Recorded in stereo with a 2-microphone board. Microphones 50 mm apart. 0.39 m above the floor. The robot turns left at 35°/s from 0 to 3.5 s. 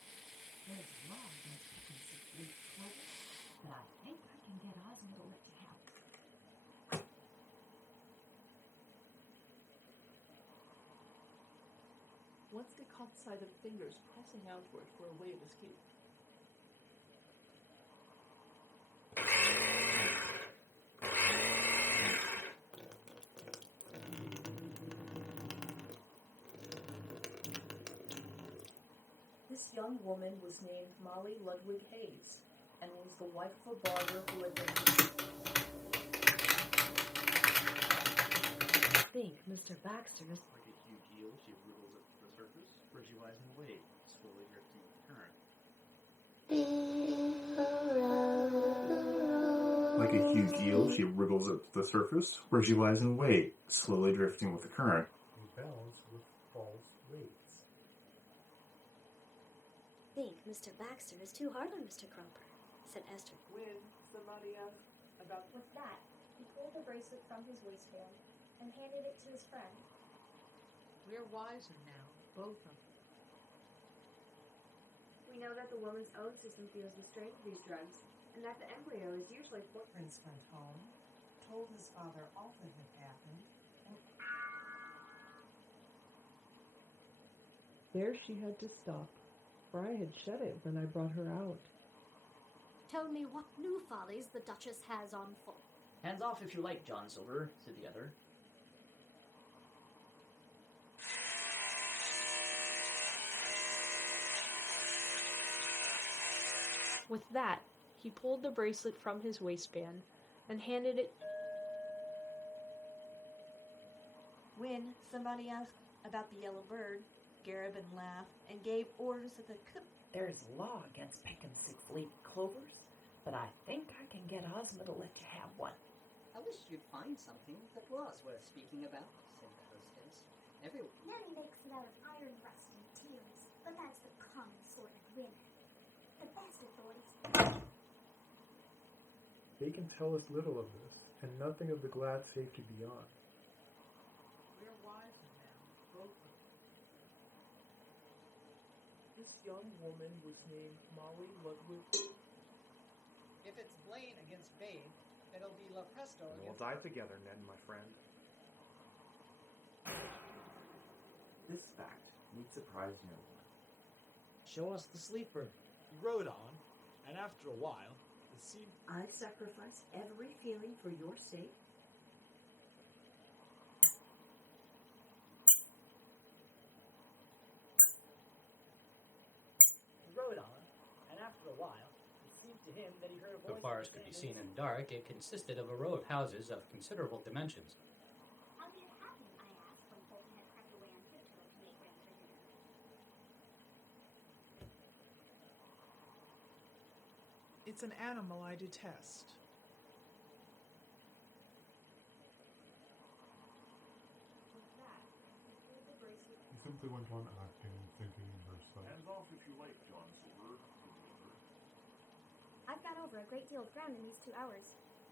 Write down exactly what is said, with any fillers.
There's a law against offensive leaf clover, but I think I can get Ozma to let you help. Once they caught sight of fingers pressing outward for a way of escape. This young woman was named Molly Ludwig Hayes and was the wife of a barber who had been... I think Mister Baxter's... Like a huge eel, she wriggles up to the surface, Reggie Wiseman waved, slowly drifting with the current. Like a huge eel, she wriggles up to the surface, Reggie Wiseman waved, slowly drifting with the current. We balance with false weights. I think Mister Baxter is too hard on Mister Crumper, said Esther. When somebody asked about... With that, he pulled the bracelet from his waistband and handed it to his friend. We're wiser now, both of them. We know that the woman's own system feels the strength of these drugs, and that the embryo is usually... Prince went home, told his father all that had happened, and... There she had to stop, for I had shut it when I brought her out. Tell me what new follies the Duchess has on foot. Hands off if you like, John Silver, said the other. With that, he pulled the bracelet from his waistband and handed it... When somebody asked about the yellow bird, Garabin laughed and gave orders that the cook... There's law against picking six-leaf clovers, but I think I can get Ozma to let you have one. I wish you'd find something that was worth speaking about, said the hostess. Everyone... Many make smell of iron rust and tears, but that's the common sort of women. The best authorities... They can tell us little of this, and nothing of the glad safety beyond. We're wiser now, both of them. This young woman was named Molly Ludwig. If it's Blaine against Babe, it'll be La Presto against... We'll die together, Ned, my friend. This fact need surprise no one. Show us the sleeper. He rode on, and after a while, it seemed... I've sacrificed every feeling for your sake. He rode on, and after a while, it seemed to him that he heard a voice... So far as could be seen in the dark, it consisted of a row of houses of considerable dimensions. How did it happen, I asked, when Bolton had crept away on tiptoe to make ready for dinner. It's an animal I detest. He simply went on acting, thinking herself. Hands off if you like, John Silver. I've got over a great deal of ground in these two hours.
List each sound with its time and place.
0.7 s a woman speaking: 45° right, 5 m; by 5.8 s 145° right, 5 m
5.9 s a rattle: 50° left (ahead or behind), 1.5 m
12.5 s a woman speaking: 40° left (ahead or behind), 1.2 m
19.1 s a blender: 40° left (ahead or behind), 1.8 m
22.7 s dripping: 15° right (ahead or behind), 0.8 m
29.5 s a woman speaking: 60° left (ahead or behind), 2.5 m
33.9 s typing on a keyboard: 5° left (ahead or behind), 1.1 m
39.1 s a woman speaking: 25° right (ahead or behind), 1.3 m
40.5 s a man speaking: 20° left (ahead or behind), 3 m
46.5 s singing: 15° right (ahead or behind), 1.2 m
50.0 s a man speaking: 50° left (ahead or behind), 3 m
55.4 s a man speaking: 45° left (ahead or behind), 4 m
60.2 s a woman speaking: 5° left (ahead or behind), 1.2 m
63.5 s a woman speaking: 50° left (ahead or behind), 2 m
65.5 s a woman speaking: 65° right (ahead or behind), 2 m
71.0 s a woman speaking: 20° right (ahead or behind), 1.3 m
75.3 s a woman speaking: 25° right (ahead or behind), 4 m
79.9 s a woman speaking: 65° right (ahead or behind), 3.5 m
84.2 s a bell: 55° right (ahead or behind), 2.0 m
87.9 s a woman speaking: 30° right (ahead or behind), 1.0 m
92.9 s a woman speaking: 5° left (ahead or behind), 1.2 m
96.0 s a man speaking: 10° left (ahead or behind), 1.9 m
101.0 s hammering: 50° left (ahead or behind), 4.5 m
107.1 s a woman speaking: 15° right (ahead or behind), 0.8 m
111.2 s a clink: 25° right (ahead or behind), 4 m
114.6 s a woman speaking: 15° left (ahead or behind), 1.4 m
120.1 s a woman speaking: 40° left (ahead or behind), 1.6 m
126.3 s a man speaking: 10° left (ahead or behind), 3.5 m
131.0 s a woman speaking: 65° left (ahead or behind), 3 m
137.2 s a door slam: 60° right (ahead or behind), 1.1 m
139.6 s a man speaking: 45° right (ahead or behind), 1.6 m
144.5 s a woman speaking: 45° right (ahead or behind), 4 m
149.2 s a woman speaking: 45° right (ahead or behind), 1.6 m
151.9 s a cowbell: 65° left (ahead or behind), 1.6 m
153.4 s a woman speaking: 15° left (ahead or behind), 1.8 m
156.3 s a man speaking: 45° left (ahead or behind), 1.2 m
159.8 s a gunshot: 35° right (ahead or behind), 4.5 m
161.5 s a man speaking: 50° right (ahead or behind), 3.5 m
164.5 s a man speaking: 15° right (ahead or behind), 1.1 m
165.9 s a man speaking: centre (ahead or behind), 0.9 m
168.9 s a woman speaking: 40° left (ahead or behind), 4 m
173.8 s hammering: 30° right (ahead or behind), 0.8 m
180.0 s a man speaking: 40° left (ahead or behind), 1.9 m
183.5 s a man speaking: 10° right (ahead or behind), 1.6 m
188.6 s a woman speaking: 30° right (ahead or behind), 4.5 m
194.6 s a cupboard door: 5° left (ahead or behind), 0.7 m
197.7 s a woman speaking: 10° right (ahead or behind), 0.9 m
204.5 s a woman speaking: 65° right (ahead or behind), 3.5 m
206.5 s a man speaking: 60° right (ahead or behind), 1.7 m
208.8 s a man speaking: 50° right (ahead or behind), 3.5 m
212.7 s a woman speaking: 45° left (ahead or behind), 1.4 m